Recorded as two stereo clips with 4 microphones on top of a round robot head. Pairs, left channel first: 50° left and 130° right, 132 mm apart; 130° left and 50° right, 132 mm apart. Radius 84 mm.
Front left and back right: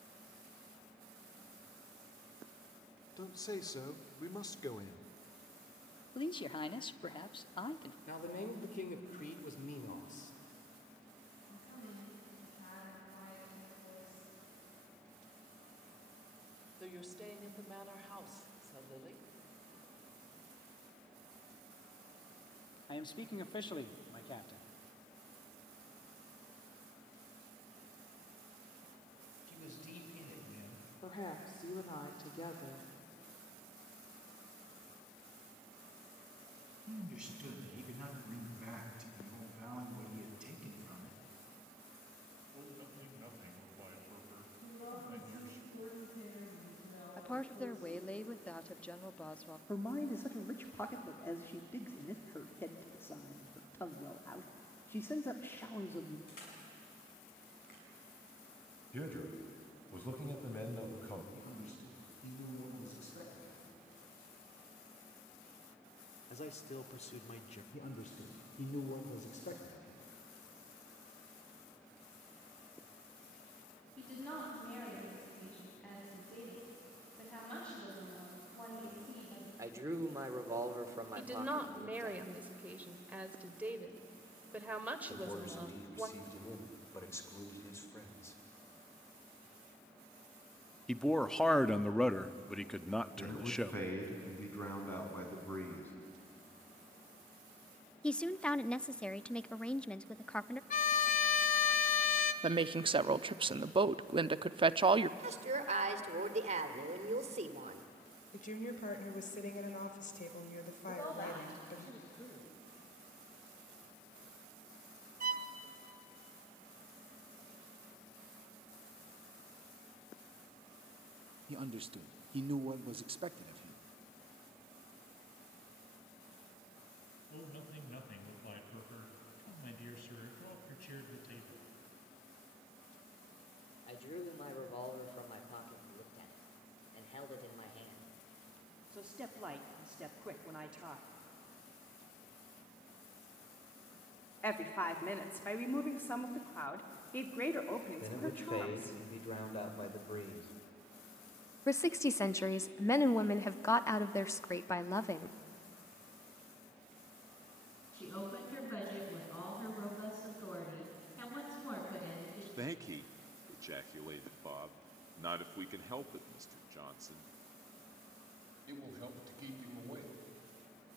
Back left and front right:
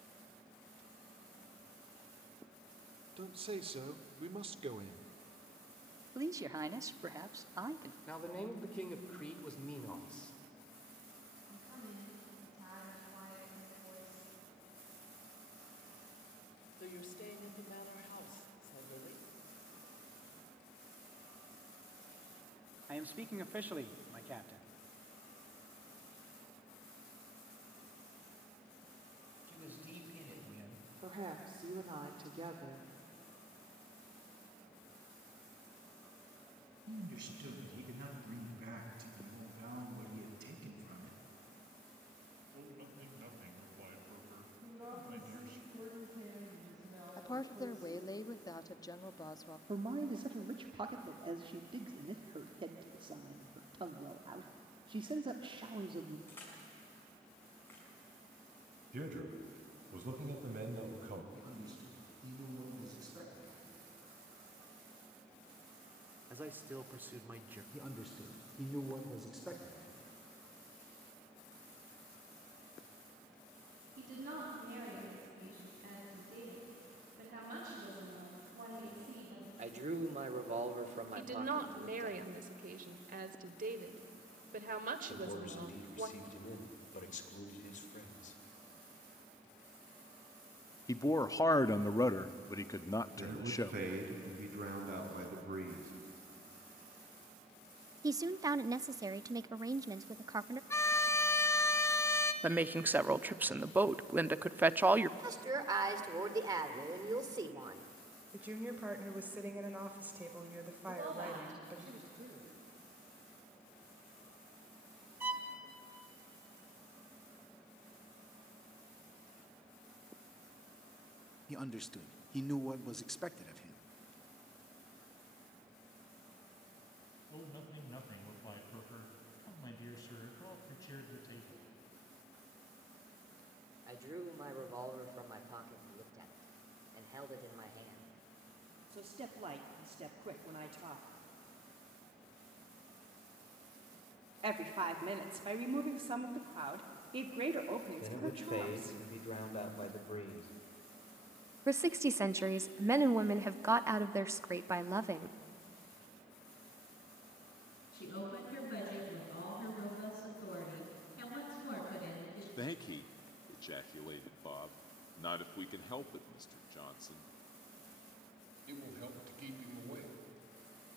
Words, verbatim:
Don't say so. We must go in. Please, Your Highness, perhaps I can... Now the name of the king of Crete was Minos. So you're staying at the manor house, said Lily. I am speaking officially, my captain. He was deep in it, you know. Perhaps you and I together. He understood that he could not bring him back to hold down what he had taken from him. A part of their way lay with that of General Boswell. Her mind is such a rich pocket that as she digs in it, her head to the side, her tongue well out, she sends up showers of meat. Deirdre was looking at the men that were coming. He knew what was expected. As I still pursued my journey, he understood. He knew what was expected. He did not marry as he did, but how much was enough quantity seen. I drew my revolver from my pocket. He did not marry on this occasion, as did David, but how much was enough. What received him in, but excluded his friends. He bore hard on the rudder, but he could not turn the ship. And be drowned out by the breeze. He soon found it necessary to make arrangements with the carpenter. By making several trips in the boat, Glinda could fetch all your... Cast your eyes toward the avenue and you'll see one. The junior partner was sitting at an office table near the fire writing. He understood. He knew what was expected of him. Oh, nothing, nothing, replied Crooker. Oh, my dear sir, go up for cheer to the table. I drew my revolver from my pocket and looked at it, and held it in my hand. So step light and step quick when I talk. Every five minutes, by removing some of the cloud, gave greater openings for her charms. Then it would fade and be drowned out by the breeze. For sixty centuries, men and women have got out of their scrape by loving. She opened her budget with all her robust authority, and what's more could any... Thank ye, ejaculated Bob. Not if we can help it, Mister Johnson. It will help to keep him away.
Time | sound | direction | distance
3.2 | a man speaking | 10° right | 1.3 m
6.2 | a man speaking | 10° left | 1.0 m
8.1 | a man speaking | 50° left | 2.5 m
11.5 | a woman speaking | 15° left | 5.5 m
16.8 | a woman speaking | 140° left | 2.5 m
22.9 | a man speaking | 20° left | 1.3 m
29.5 | a man speaking | 30° left | 3.5 m
31.0 | a woman speaking | straight ahead | 1.7 m
36.9 | a man speaking | 45° right | 5.5 m
42.5 | a man speaking | 60° right | 4 m
44.6 | a woman speaking | 15° left | 3.5 m
47.2 | a woman speaking | 120° left | 0.9 m
49.7 | a man speaking | 20° right | 1.3 m
56.3 | crushing | 55° left | 6.5 m
58.9 | a man speaking | 30° right | 3.5 m
61.3 | a man speaking | 15° left | 6.5 m
66.3 | a man speaking | 25° left | 1.6 m
67.7 | a man speaking | 40° left | 2 m
74.0 | a woman speaking | 35° right | 5 m
79.6 | a man speaking | 65° right | 2 m
81.2 | a woman speaking | 50° right | 2 m
85.1 | a man speaking | 120° left | 3 m
90.9 | a man speaking | 130° left | 0.8 m
93.2 | a man speaking | 25° right | 4.5 m
98.0 | a woman speaking | 25° right | 0.6 m
100.7 | a violin | 60° left | 1.0 m
102.4 | a woman speaking | 120° right | 0.7 m
105.2 | a woman speaking | 105° right | 2 m
108.3 | a woman speaking | 30° left | 2.5 m
110.9 | a woman speaking | 20° right | 2.5 m
115.2 | a violin | 125° right | 1.7 m
121.5 | a man speaking | 145° right | 0.8 m
127.3 | a man speaking | 65° left | 3.5 m
133.9 | a man speaking | 15° left | 2.5 m
138.9 | a man speaking | 50° right | 1.7 m
144.4 | a woman speaking | 20° right | 1.5 m
148.0 | a man speaking | 90° left | 2.5 m
151.7 | a woman speaking | straight ahead | 0.9 m
157.9 | a woman speaking | 125° left | 8 m
162.6 | a man speaking | 175° left | 0.8 m
168.7 | a man speaking | 70° right | 3.5 m